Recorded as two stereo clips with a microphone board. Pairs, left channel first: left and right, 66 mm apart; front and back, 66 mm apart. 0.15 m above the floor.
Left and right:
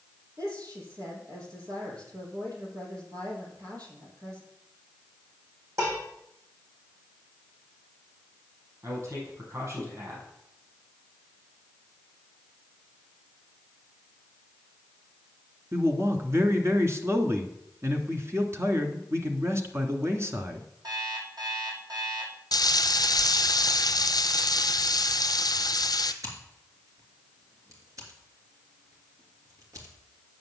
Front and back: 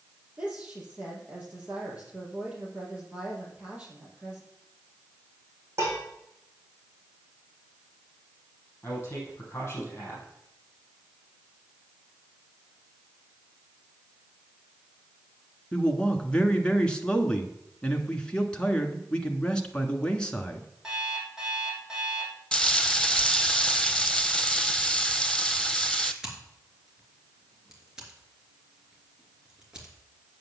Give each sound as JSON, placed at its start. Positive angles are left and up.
{"t": 0.4, "sound": "a woman speaking", "azimuth_deg": -105, "distance_m": 4.0}
{"t": 5.8, "sound": "dishes clattering", "azimuth_deg": -130, "distance_m": 6.5}
{"t": 8.8, "sound": "a man speaking", "azimuth_deg": -50, "distance_m": 5.5}
{"t": 15.7, "sound": "a man speaking", "azimuth_deg": -70, "distance_m": 1.4}
{"t": 20.8, "sound": "an alarm clock", "azimuth_deg": -100, "distance_m": 4.5}
{"t": 22.5, "sound": "frying", "azimuth_deg": 80, "distance_m": 0.9}
{"t": 26.2, "sound": "scissors", "azimuth_deg": -100, "distance_m": 3.0}